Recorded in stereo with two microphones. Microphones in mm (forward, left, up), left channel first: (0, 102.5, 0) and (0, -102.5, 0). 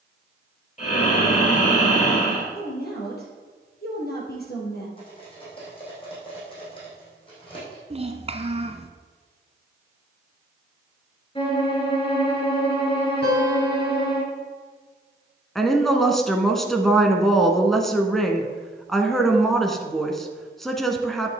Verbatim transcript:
Going out? You will not be so mad. And in the lustre most divine of all, the lesser ring, I heard a modest voice, such as perhaps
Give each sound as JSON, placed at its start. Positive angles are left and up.
{"t": 0.8, "sound": "breathing", "side_deg": 35, "distance_m": 2.5}
{"t": 2.5, "sound": "a woman speaking", "side_deg": 50, "distance_m": 4.0}
{"t": 5.0, "sound": "cutlery clinking", "side_deg": 25, "distance_m": 4.5}
{"t": 7.9, "sound": "a child speaking", "side_deg": -30, "distance_m": 1.1}
{"t": 11.3, "sound": "a violin", "side_deg": 25, "distance_m": 2.5}
{"t": 13.2, "sound": "a guitar", "side_deg": 50, "distance_m": 4.0}
{"t": 15.6, "sound": "a woman speaking", "side_deg": 0, "distance_m": 1.3}